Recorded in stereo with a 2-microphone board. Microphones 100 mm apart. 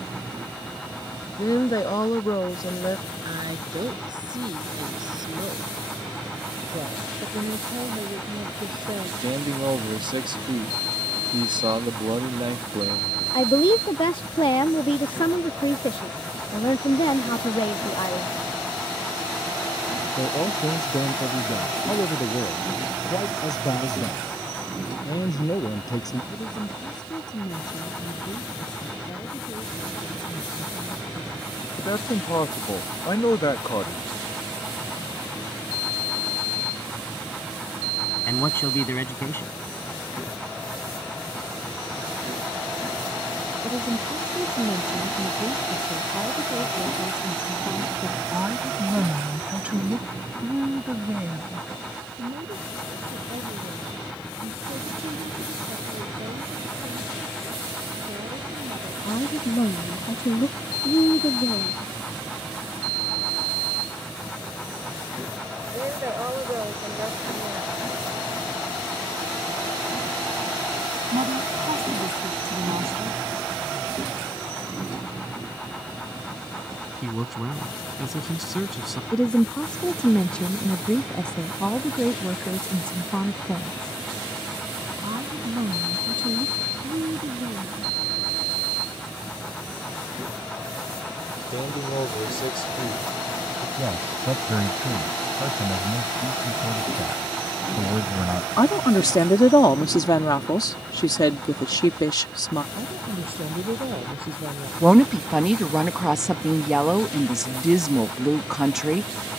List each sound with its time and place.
1.4 s a woman speaking: 40° left (ahead or behind)
3.2 s a woman speaking: 45° right (ahead or behind)
7.2 s a woman speaking: 45° right (ahead or behind)
9.2 s a man speaking: 50° right (ahead or behind)
13.3 s a woman speaking: 55° left (ahead or behind)
20.2 s a man speaking: 40° left (ahead or behind)
26.3 s a woman speaking: 45° left (ahead or behind)
31.8 s a man speaking: 45° left (ahead or behind)
38.3 s a man speaking: 25° left (ahead or behind)
43.6 s a woman speaking: 10° right (ahead or behind)
48.3 s a woman speaking: 15° right (ahead or behind)
52.2 s a woman speaking: 85° right
59.0 s a woman speaking: 55° left (ahead or behind)
65.7 s a woman speaking: 25° right (ahead or behind)
71.1 s a woman speaking: 80° right
77.0 s a man speaking: 5° right (ahead or behind)
79.1 s a woman speaking: 10° left (ahead or behind)
85.0 s a woman speaking: 50° right (ahead or behind)
91.5 s a man speaking: 60° left (ahead or behind)
93.8 s a man speaking: 20° right (ahead or behind)
98.6 s a woman speaking: 40° left (ahead or behind)
102.7 s a woman speaking: 75° right (ahead or behind)
104.8 s a woman speaking: 5° right (ahead or behind)